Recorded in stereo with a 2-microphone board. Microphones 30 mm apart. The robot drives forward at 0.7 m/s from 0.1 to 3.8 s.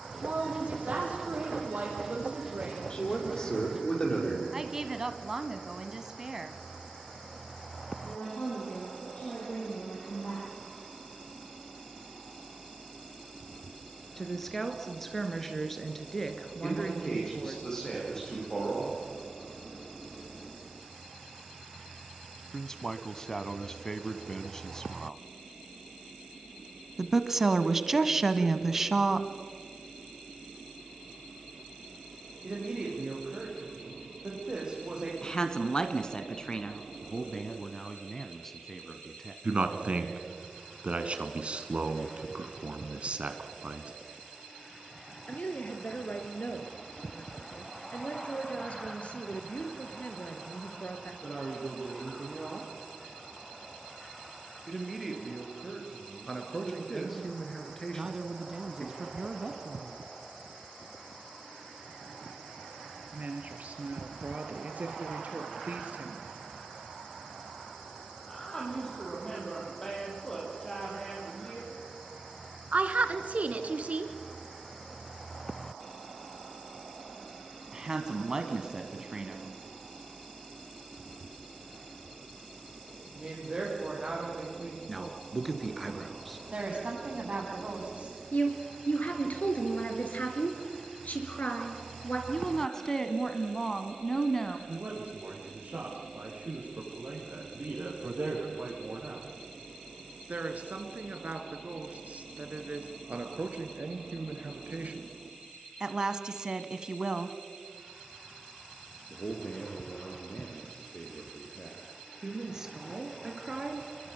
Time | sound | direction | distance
0.2 | a woman speaking | 60° right (ahead or behind) | 9 m
2.9 | a man speaking | 35° left (ahead or behind) | 7 m
4.5 | a woman speaking | 20° right (ahead or behind) | 1.4 m
8.0 | a woman speaking | 50° left (ahead or behind) | 7 m
14.2 | a woman speaking | 10° left (ahead or behind) | 2.5 m
16.6 | a man speaking | 20° left (ahead or behind) | 10 m
22.5 | a man speaking | 15° left (ahead or behind) | 1.1 m
27.0 | a woman speaking | 10° right (ahead or behind) | 1.1 m
32.4 | a man speaking | 30° right (ahead or behind) | 8.5 m
35.2 | a woman speaking | 25° left (ahead or behind) | 1.6 m
37.0 | a man speaking | 15° left (ahead or behind) | 1.2 m
39.4 | a man speaking | 40° right (ahead or behind) | 2.0 m
45.3 | a woman speaking | 50° left (ahead or behind) | 3 m
51.2 | a man speaking | 15° left (ahead or behind) | 4 m
54.7 | a man speaking | centre (ahead or behind) | 4 m
56.3 | a man speaking | 20° left (ahead or behind) | 3 m
57.9 | a man speaking | 25° right (ahead or behind) | 1.3 m
63.1 | a woman speaking | 55° right (ahead or behind) | 3 m
68.2 | a woman speaking | 20° left (ahead or behind) | 8 m
72.7 | a woman speaking | 55° right (ahead or behind) | 1.8 m
77.7 | a woman speaking | 25° right (ahead or behind) | 1.7 m
83.2 | a man speaking | 30° right (ahead or behind) | 8 m
84.9 | a man speaking | centre (ahead or behind) | 3 m
86.5 | a woman speaking | 45° right (ahead or behind) | 7 m
88.3 | a woman speaking | 55° left (ahead or behind) | 3.5 m
92.3 | a woman speaking | 15° left (ahead or behind) | 1.3 m
94.7 | a man speaking | 75° right (ahead or behind) | 7 m
100.3 | a woman speaking | 60° right (ahead or behind) | 2.5 m
103.1 | a man speaking | 55° right (ahead or behind) | 2.5 m
105.8 | a woman speaking | 25° right (ahead or behind) | 1.2 m
109.1 | a man speaking | 55° left (ahead or behind) | 3 m
112.2 | a woman speaking | 25° right (ahead or behind) | 3.5 m